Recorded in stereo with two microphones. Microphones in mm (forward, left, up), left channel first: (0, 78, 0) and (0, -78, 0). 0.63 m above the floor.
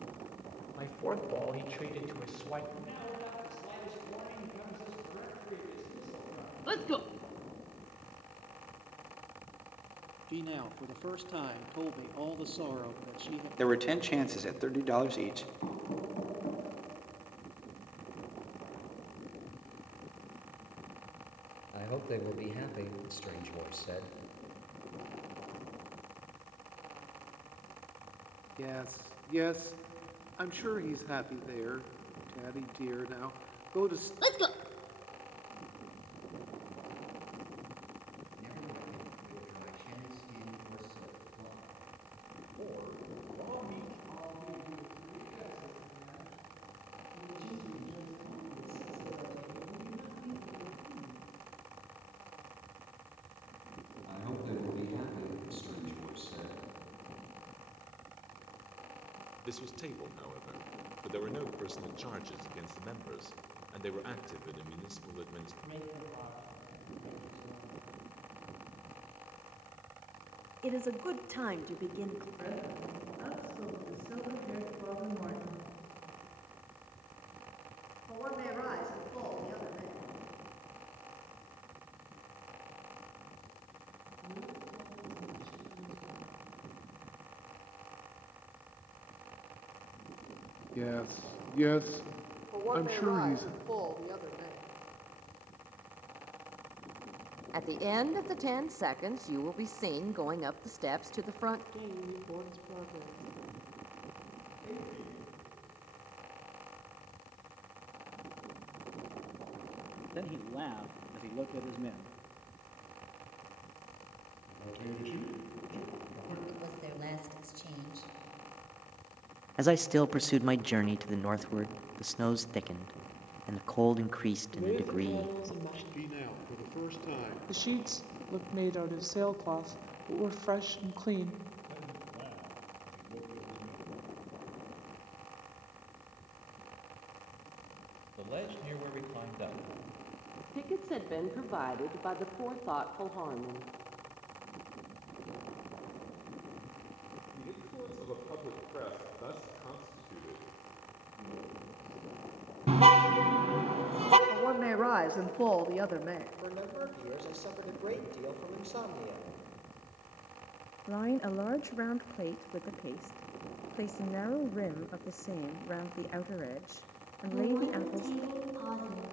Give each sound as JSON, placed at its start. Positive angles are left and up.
{"t": 0.8, "sound": "a man speaking", "side_deg": 25, "distance_m": 2.0}
{"t": 2.7, "sound": "a man speaking", "side_deg": 50, "distance_m": 9.0}
{"t": 6.7, "sound": "a woman speaking", "side_deg": 10, "distance_m": 0.5}
{"t": 10.3, "sound": "a man speaking", "side_deg": -35, "distance_m": 1.2}
{"t": 13.6, "sound": "a man speaking", "side_deg": 5, "distance_m": 1.4}
{"t": 15.6, "sound": "knocking", "side_deg": 80, "distance_m": 5.0}
{"t": 21.7, "sound": "a man speaking", "side_deg": 60, "distance_m": 2.0}
{"t": 28.6, "sound": "a man speaking", "side_deg": -10, "distance_m": 1.1}
{"t": 34.2, "sound": "a woman speaking", "side_deg": 35, "distance_m": 0.7}
{"t": 38.4, "sound": "a man speaking", "side_deg": -85, "distance_m": 5.5}
{"t": 42.6, "sound": "a man speaking", "side_deg": -70, "distance_m": 3.0}
{"t": 44.1, "sound": "a woman speaking", "side_deg": -10, "distance_m": 6.0}
{"t": 47.2, "sound": "a woman speaking", "side_deg": -80, "distance_m": 8.0}
{"t": 54.1, "sound": "a man speaking", "side_deg": -40, "distance_m": 6.0}
{"t": 59.4, "sound": "a man speaking", "side_deg": 0, "distance_m": 1.8}
{"t": 65.6, "sound": "a man speaking", "side_deg": -45, "distance_m": 4.5}
{"t": 70.6, "sound": "a woman speaking", "side_deg": -15, "distance_m": 1.1}
{"t": 72.4, "sound": "a woman speaking", "side_deg": -15, "distance_m": 7.5}
{"t": 78.1, "sound": "a woman speaking", "side_deg": 5, "distance_m": 7.5}
{"t": 84.2, "sound": "a woman speaking", "side_deg": -25, "distance_m": 5.0}
{"t": 90.8, "sound": "a man speaking", "side_deg": 10, "distance_m": 0.5}
{"t": 92.5, "sound": "a woman speaking", "side_deg": -30, "distance_m": 1.9}
{"t": 97.5, "sound": "a woman speaking", "side_deg": -20, "distance_m": 0.5}
{"t": 101.7, "sound": "a woman speaking", "side_deg": -30, "distance_m": 1.7}
{"t": 104.6, "sound": "a man speaking", "side_deg": -5, "distance_m": 8.0}
{"t": 110.2, "sound": "a man speaking", "side_deg": -10, "distance_m": 0.9}
{"t": 114.5, "sound": "a man speaking", "side_deg": 50, "distance_m": 4.5}
{"t": 116.5, "sound": "a woman speaking", "side_deg": -75, "distance_m": 2.5}
{"t": 119.6, "sound": "a man speaking", "side_deg": 0, "distance_m": 0.5}
{"t": 124.5, "sound": "a woman speaking", "side_deg": 50, "distance_m": 2.5}
{"t": 125.9, "sound": "a man speaking", "side_deg": 60, "distance_m": 1.8}
{"t": 127.5, "sound": "a woman speaking", "side_deg": -25, "distance_m": 0.9}
{"t": 131.7, "sound": "a man speaking", "side_deg": -50, "distance_m": 4.0}
{"t": 138.2, "sound": "a man speaking", "side_deg": -55, "distance_m": 2.5}
{"t": 140.6, "sound": "a woman speaking", "side_deg": 5, "distance_m": 1.1}
{"t": 147.3, "sound": "a man speaking", "side_deg": 15, "distance_m": 2.5}
{"t": 151.2, "sound": "a man speaking", "side_deg": -80, "distance_m": 6.0}
{"t": 152.7, "sound": "a car horn", "side_deg": -40, "distance_m": 2.0}
{"t": 154.3, "sound": "a woman speaking", "side_deg": -10, "distance_m": 0.9}
{"t": 156.4, "sound": "a man speaking", "side_deg": -40, "distance_m": 2.5}
{"t": 160.9, "sound": "a woman speaking", "side_deg": 20, "distance_m": 0.5}
{"t": 167.2, "sound": "a woman speaking", "side_deg": -15, "distance_m": 6.0}